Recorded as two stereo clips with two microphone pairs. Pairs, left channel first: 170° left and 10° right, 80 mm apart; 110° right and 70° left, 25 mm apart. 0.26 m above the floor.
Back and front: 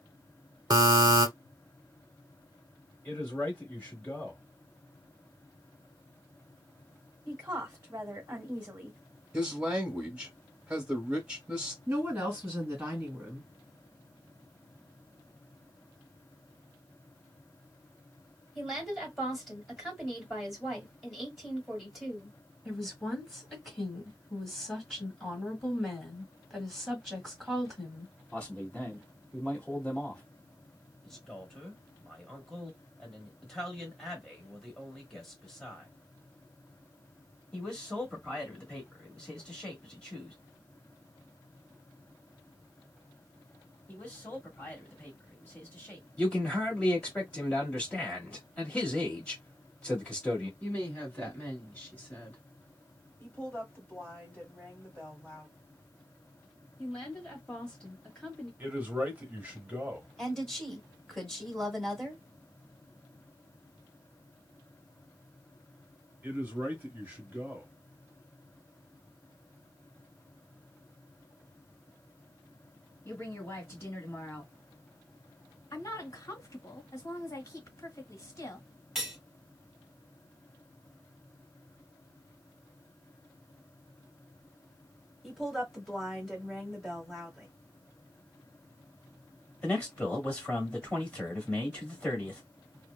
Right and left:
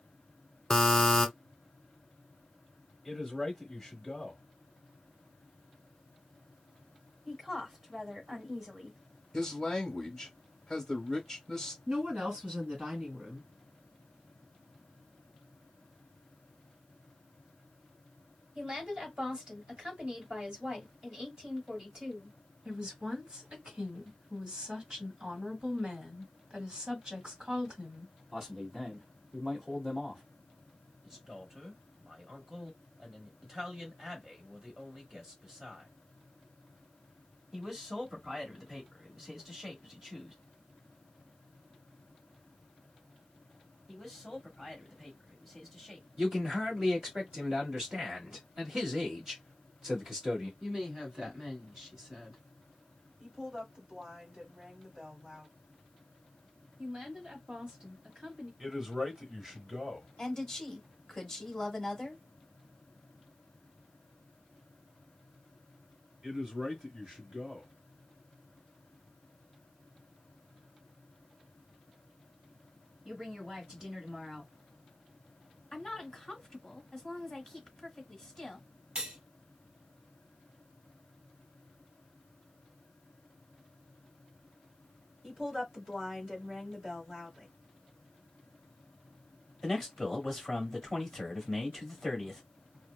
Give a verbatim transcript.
It is right that you should go. He coughed rather uneasily. His language has the richness... No one else was in the dining room. He landed at Boston, accompanied by his wife, in eighteen forty-two. There was once a king who was such an honorable man that his subjects called him. Possibly then, we might hold them off. His daughter, my uncle, and an Italian abbé were the only guests beside. He was sole proprietor of the paper. It was his to shape as he chose. He was sole proprietor of the paper. It was his to shape. You can hardly expect him to understand, at his age, said the custodian. You may have that many, she said. He pulled up the blind and rang the bell loud. He landed at Boston, accompanied... It is right that you should go. And did she? Could she love another? It is right that you should go. You bring your wife to dinner tomorrow. I'm not uncomfortable as long as I keep perfectly still. He pulled up the blind and rang the bell loudly. The next bill was from the twenty-third of May to the thirtieth.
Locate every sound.
0.7 s a buzzer: 45° right, 0.6 m
3.0 s a man speaking: 165° left, 1.1 m
7.3 s a woman speaking: straight ahead, 1.0 m
9.3 s a man speaking: 40° right, 0.9 m
11.9 s a woman speaking: 55° left, 1.9 m
18.6 s a woman speaking: 75° left, 1.8 m
22.6 s a woman speaking: 85° left, 1.6 m
28.3 s a man speaking: 120° left, 1.7 m
31.0 s a man speaking: 95° left, 1.1 m
37.5 s a man speaking: 115° left, 1.2 m
43.9 s a man speaking: 145° left, 1.4 m
46.2 s a man speaking: 110° left, 1.4 m
50.6 s a woman speaking: 125° left, 1.7 m
53.2 s a woman speaking: 120° left, 1.8 m
56.8 s a woman speaking: 100° left, 1.1 m
58.6 s a man speaking: 25° left, 1.1 m
60.2 s a woman speaking: 110° right, 0.9 m
66.2 s a man speaking: 40° left, 1.7 m
73.0 s a woman speaking: 120° left, 2 m
75.7 s a woman speaking: 175° left, 1.4 m
79.0 s cutlery clinking: 75° left, 1.1 m
85.2 s a woman speaking: 75° left, 1.5 m
89.6 s a man speaking: 165° right, 1.4 m